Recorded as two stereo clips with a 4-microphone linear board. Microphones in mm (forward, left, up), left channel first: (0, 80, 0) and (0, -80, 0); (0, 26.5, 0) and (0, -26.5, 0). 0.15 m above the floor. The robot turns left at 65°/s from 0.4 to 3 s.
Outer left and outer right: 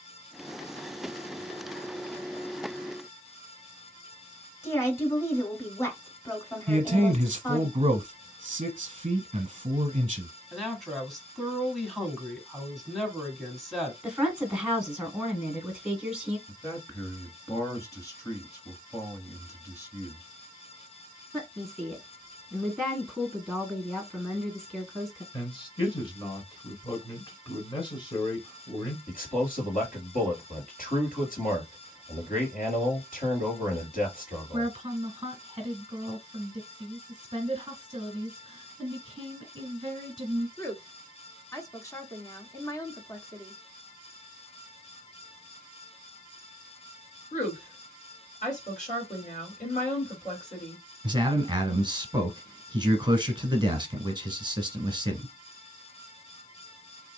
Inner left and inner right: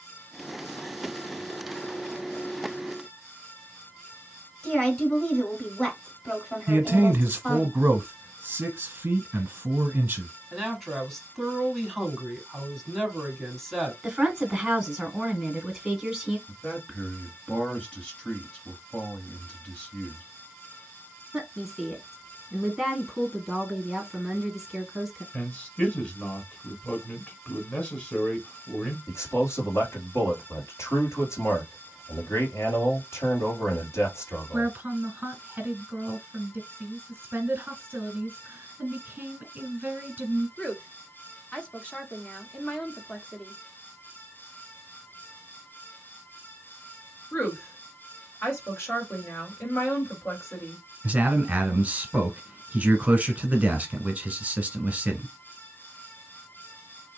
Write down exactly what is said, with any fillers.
Dear, I do believe it will be wet, broke from her. He attained his full growth, six feet and four inches. And after I was thoroughly hungry, I was never again satisfied. The fronts of the houses are ornamented with figures hewn. At that period, bars to streets were falling into disuse. Let me see it. And with that he pulled the doll baby out from under the scarecrow's coat. Hence, it is not repugnant to a necessary or in explosive electric bullet went true to its mark, and the great animal turned over in a death struggle. Whereupon the hot-headed girl from Dixie suspended hostilities and became a very dim... Ruth, I spoke sharply now, in my own perplexity. Ruth, I spoke sharply now, in my own perplexity. As Adam Adams spoke, he drew closer to the desk at which his assistant was sitting.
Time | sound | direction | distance
4.6 | a woman speaking | 15° left (ahead or behind) | 1.6 m
6.7 | a man speaking | 30° right (ahead or behind) | 1.2 m
10.5 | a man speaking | centre (ahead or behind) | 1.2 m
14.0 | a woman speaking | 5° right (ahead or behind) | 1.6 m
16.5 | a man speaking | 20° left (ahead or behind) | 1.7 m
21.3 | a woman speaking | centre (ahead or behind) | 1.4 m
25.3 | a man speaking | 30° left (ahead or behind) | 1.5 m
29.1 | a man speaking | 60° left (ahead or behind) | 2.5 m
34.5 | a woman speaking | 25° right (ahead or behind) | 1.3 m
40.6 | a woman speaking | 20° left (ahead or behind) | 1.0 m
47.3 | a woman speaking | 50° left (ahead or behind) | 2.5 m
51.0 | a man speaking | 25° right (ahead or behind) | 1.2 m